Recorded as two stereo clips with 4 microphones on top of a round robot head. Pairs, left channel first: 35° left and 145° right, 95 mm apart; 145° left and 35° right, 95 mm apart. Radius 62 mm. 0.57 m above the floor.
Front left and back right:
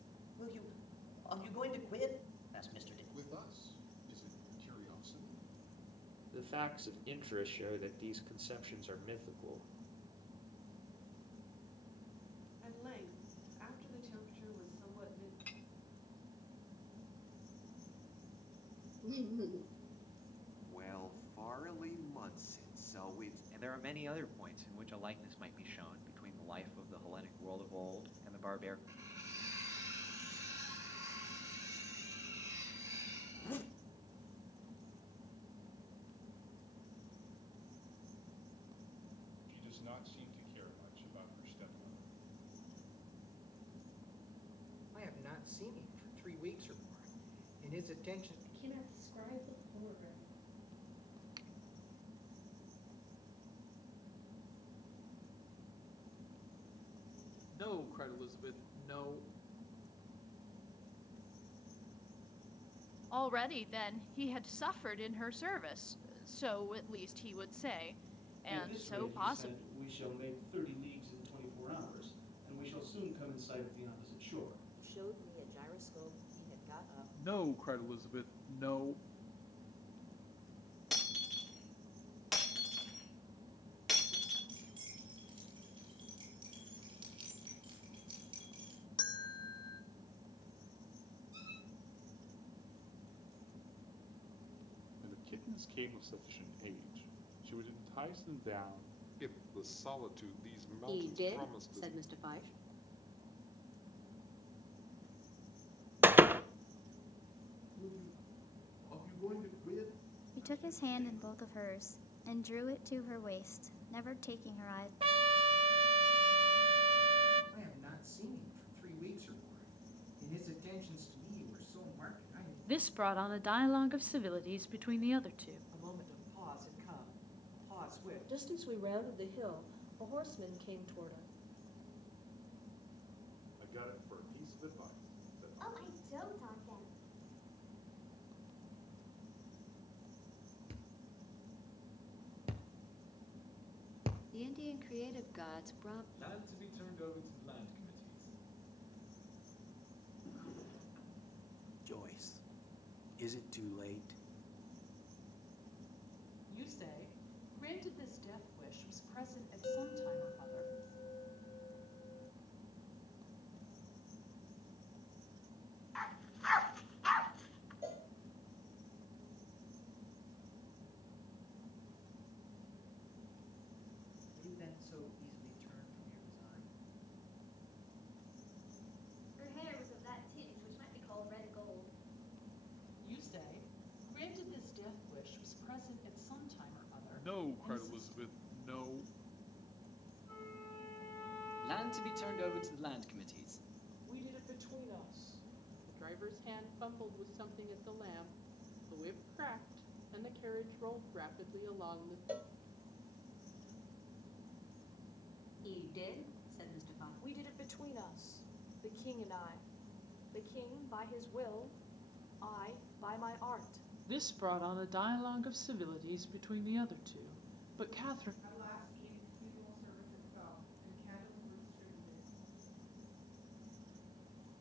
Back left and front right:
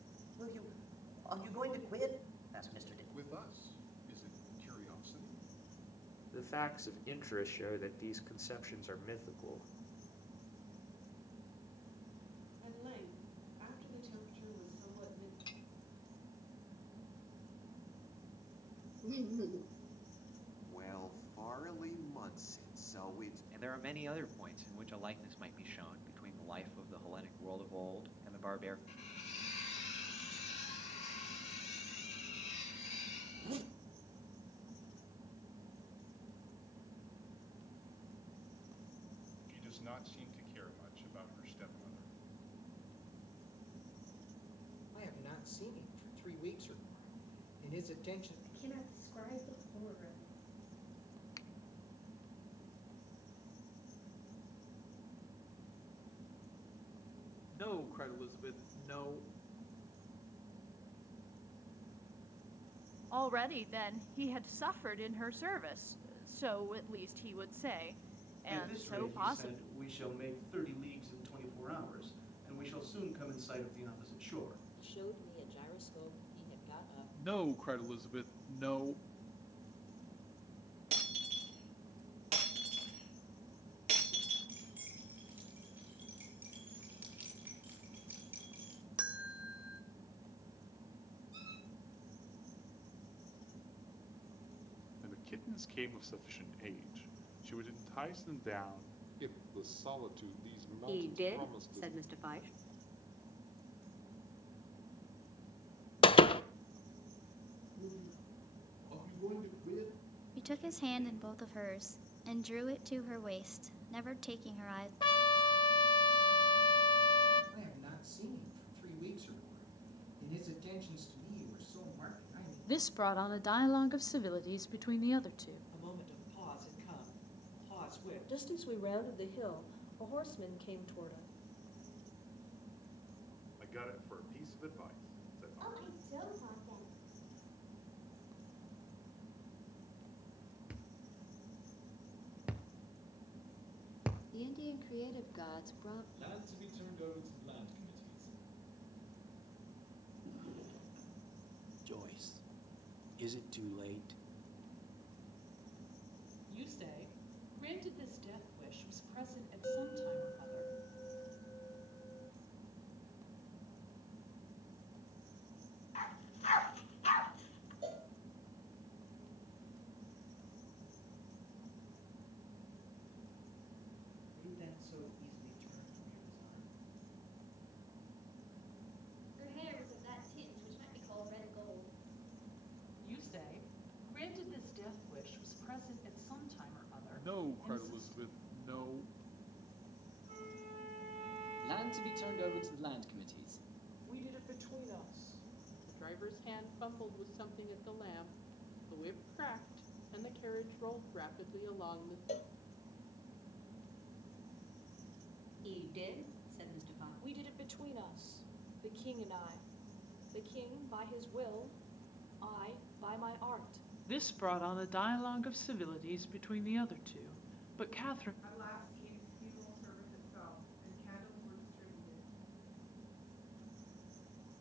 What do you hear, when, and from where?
0.4 s a man speaking: 20° left, 3.5 m
3.1 s a man speaking: 110° right, 3 m
6.3 s a man speaking: 160° right, 1.5 m
12.6 s a woman speaking: 65° right, 7 m
15.4 s a clink: 110° left, 1.0 m
19.0 s laughter: 95° right, 1.9 m
20.6 s a man speaking: 95° left, 1.9 m
23.5 s a man speaking: 90° right, 1.2 m
28.9 s cutlery clinking: 160° left, 5 m
33.3 s a zipper: 30° right, 1.0 m
39.5 s a man speaking: 120° right, 3 m
44.9 s a man speaking: 140° left, 3 m
48.5 s a woman speaking: 145° right, 8.5 m
51.4 s a finger snap: 170° right, 0.6 m
57.5 s a man speaking: 80° left, 1.6 m
63.1 s a woman speaking: 30° right, 0.6 m
68.5 s a man speaking: 120° right, 7 m
74.8 s a woman speaking: 155° left, 2 m
77.2 s a man speaking: 55° left, 0.8 m
80.9 s breaking glass: 55° right, 10 m
84.5 s keys jangling: 105° right, 8 m
89.0 s a bell: 40° left, 1.8 m
91.3 s a squeak: 90° right, 10 m
95.0 s a man speaking: 130° right, 1.2 m
99.2 s a man speaking: 55° right, 1.4 m
100.9 s a woman speaking: 105° right, 1.5 m
106.0 s a door slam: 150° left, 0.6 m
107.8 s a man speaking: 40° right, 9 m
110.4 s a woman speaking: 50° left, 0.8 m
115.0 s a trumpet: 175° right, 1.3 m
117.5 s a man speaking: 80° right, 8 m
122.7 s a woman speaking: 150° left, 0.8 m
125.7 s a man speaking: 155° left, 5 m
128.3 s a woman speaking: 175° left, 2.5 m
133.6 s a man speaking: 120° right, 2.5 m
135.6 s a woman speaking: 60° right, 5 m
140.7 s a thud: 115° right, 1.0 m
144.3 s a woman speaking: 120° left, 1.5 m
146.1 s a man speaking: 35° right, 7.5 m
150.2 s a drawer: 35° right, 4.5 m
151.9 s a man speaking: 20° right, 1.1 m
156.5 s a woman speaking: 20° right, 3.5 m
159.6 s a bell: 80° left, 0.8 m
165.9 s a dog barking: 125° left, 1.7 m
167.8 s a cowbell: 80° right, 9.5 m
174.4 s a man speaking: 45° right, 10 m
179.4 s a woman speaking: 35° right, 6.5 m
183.0 s a woman speaking: 65° left, 4 m
187.1 s a man speaking: 50° right, 0.9 m
190.3 s a flute: 40° right, 7.5 m
191.6 s a man speaking: 60° right, 1.9 m
194.1 s a woman speaking: 95° right, 2.5 m
195.9 s a woman speaking: 175° left, 1.6 m
202.3 s a cowbell: 140° left, 0.7 m
205.6 s a woman speaking: 15° right, 4.5 m
207.2 s a woman speaking: 20° right, 2 m
214.1 s a woman speaking: 145° right, 1.3 m
218.4 s a woman speaking: 145° right, 6.5 m